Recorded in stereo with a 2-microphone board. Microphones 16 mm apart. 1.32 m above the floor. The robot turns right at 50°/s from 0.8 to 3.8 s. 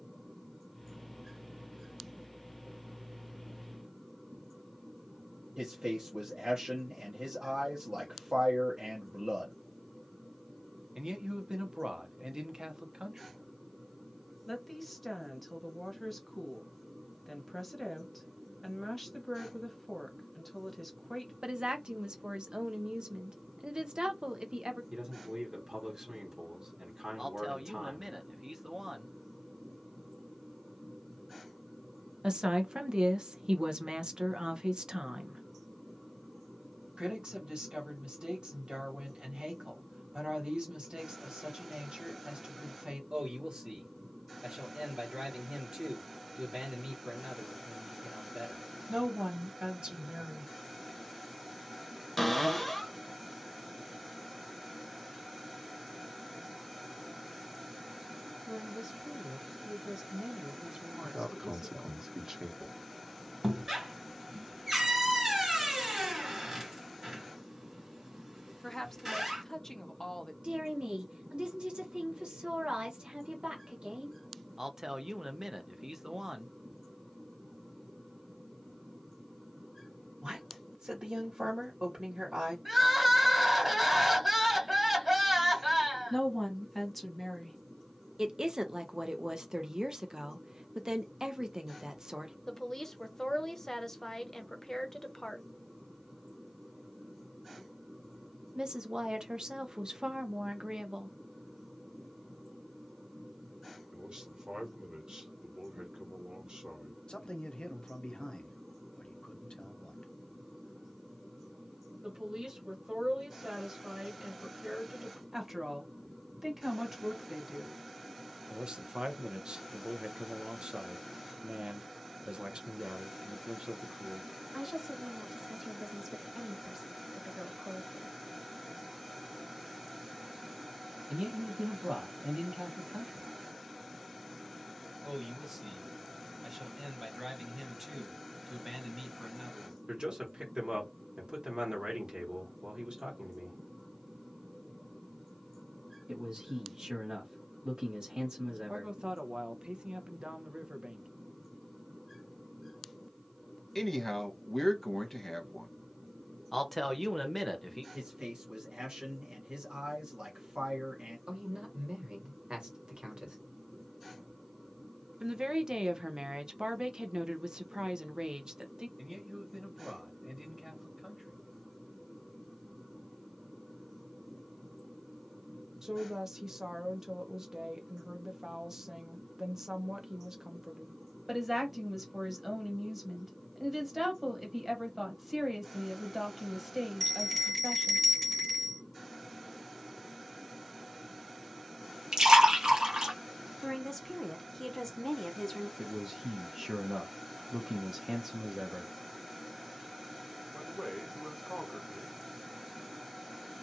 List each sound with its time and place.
5.6 s a man speaking: 50° right (ahead or behind), 0.8 m
10.9 s a man speaking: 50° right (ahead or behind), 0.8 m
14.5 s a woman speaking: 5° left (ahead or behind), 0.9 m
21.4 s a woman speaking: 60° right (ahead or behind), 0.6 m
24.9 s a man speaking: 35° right (ahead or behind), 1.0 m
27.2 s a man speaking: 25° right (ahead or behind), 0.7 m
32.2 s a woman speaking: 60° right (ahead or behind), 0.6 m
37.0 s a woman speaking: 75° right (ahead or behind), 1.4 m
43.1 s a man speaking: 80° right, 1.2 m
48.9 s a woman speaking: 75° right (ahead or behind), 1.4 m
52.2 s a cupboard door: 15° left (ahead or behind), 0.8 m
58.5 s a woman speaking: 80° right, 1.6 m
61.0 s a man speaking: 25° right (ahead or behind), 1.0 m
62.6 s a squeak: 25° right (ahead or behind), 1.6 m
68.6 s a woman speaking: 30° left (ahead or behind), 0.5 m
70.4 s a woman speaking: 80° right, 1.5 m
74.6 s a man speaking: 25° right (ahead or behind), 0.5 m
80.2 s a woman speaking: 80° right, 1.3 m
82.7 s crying: 15° right (ahead or behind), 1.5 m
86.1 s a woman speaking: 10° left (ahead or behind), 1.0 m
88.2 s a woman speaking: 40° right (ahead or behind), 0.7 m
92.5 s a woman speaking: 25° left (ahead or behind), 0.7 m
98.5 s a woman speaking: 50° right (ahead or behind), 0.6 m
103.9 s a man speaking: 75° right (ahead or behind), 1.4 m
107.1 s a man speaking: 75° left (ahead or behind), 0.8 m
112.0 s a woman speaking: 45° right (ahead or behind), 1.2 m
115.3 s a woman speaking: 20° right (ahead or behind), 1.3 m
118.5 s a man speaking: 75° right (ahead or behind), 0.6 m
124.5 s a woman speaking: 20° right (ahead or behind), 1.3 m
131.1 s a man speaking: 85° right, 1.6 m
135.0 s a man speaking: 10° right (ahead or behind), 1.4 m
139.9 s a man speaking: 70° right (ahead or behind), 1.3 m
146.1 s a man speaking: 70° right (ahead or behind), 1.3 m
148.7 s a man speaking: 70° right (ahead or behind), 0.6 m
153.8 s a man speaking: 10° left (ahead or behind), 0.9 m
156.5 s a man speaking: 5° left (ahead or behind), 0.8 m
157.9 s a man speaking: 80° right, 1.6 m
161.3 s a man speaking: 75° right (ahead or behind), 1.5 m
165.2 s a woman speaking: 50° right (ahead or behind), 0.6 m
169.0 s a man speaking: centre (ahead or behind), 1.0 m
175.8 s a woman speaking: 35° right (ahead or behind), 0.5 m
181.3 s a woman speaking: 15° right (ahead or behind), 1.3 m
187.0 s a bell: 5° left (ahead or behind), 1.5 m
192.1 s a splash: 50° right (ahead or behind), 0.8 m
193.6 s a woman speaking: 20° left (ahead or behind), 0.7 m
195.8 s a man speaking: 15° right (ahead or behind), 0.5 m
200.5 s a man speaking: 5° right (ahead or behind), 0.9 m